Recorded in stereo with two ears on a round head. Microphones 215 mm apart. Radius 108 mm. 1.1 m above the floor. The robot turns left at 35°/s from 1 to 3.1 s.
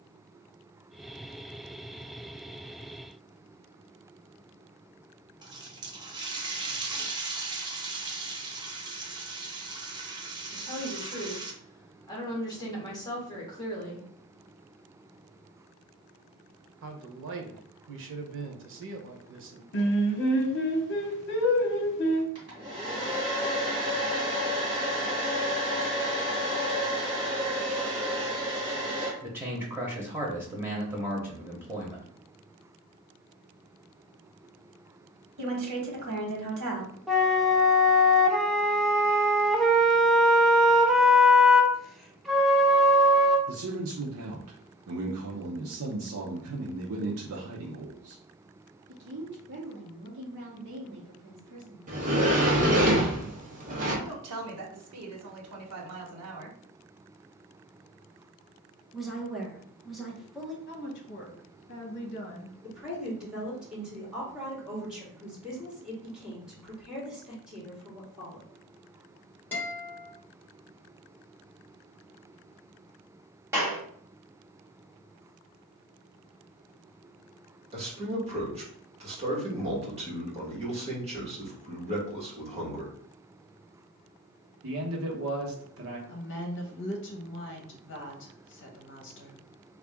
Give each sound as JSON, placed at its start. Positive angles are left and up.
{"t": 5.4, "sound": "a running tap", "side_deg": -20, "distance_m": 0.6}
{"t": 10.5, "sound": "a woman speaking", "side_deg": 15, "distance_m": 1.4}
{"t": 16.8, "sound": "a man speaking", "side_deg": -55, "distance_m": 0.7}
{"t": 19.7, "sound": "singing", "side_deg": 45, "distance_m": 0.8}
{"t": 22.4, "sound": "a hair dryer", "side_deg": -20, "distance_m": 2.0}
{"t": 29.2, "sound": "a man speaking", "side_deg": -10, "distance_m": 0.7}
{"t": 35.4, "sound": "a woman speaking", "side_deg": -80, "distance_m": 1.2}
{"t": 37.1, "sound": "a flute", "side_deg": 0, "distance_m": 0.5}
{"t": 43.5, "sound": "a man speaking", "side_deg": -60, "distance_m": 0.6}
{"t": 48.9, "sound": "a woman speaking", "side_deg": -50, "distance_m": 1.0}
{"t": 51.9, "sound": "a sliding door", "side_deg": -35, "distance_m": 0.9}
{"t": 54.0, "sound": "a woman speaking", "side_deg": -70, "distance_m": 1.2}
{"t": 58.9, "sound": "a woman speaking", "side_deg": 0, "distance_m": 0.8}
{"t": 60.7, "sound": "a woman speaking", "side_deg": 50, "distance_m": 1.1}
{"t": 62.6, "sound": "a woman speaking", "side_deg": -5, "distance_m": 2.0}
{"t": 69.5, "sound": "a guitar", "side_deg": 10, "distance_m": 1.7}
{"t": 73.5, "sound": "a clap", "side_deg": -10, "distance_m": 1.6}
{"t": 77.7, "sound": "a man speaking", "side_deg": -25, "distance_m": 1.4}
{"t": 84.6, "sound": "a man speaking", "side_deg": -60, "distance_m": 1.1}
{"t": 86.1, "sound": "a woman speaking", "side_deg": 55, "distance_m": 1.0}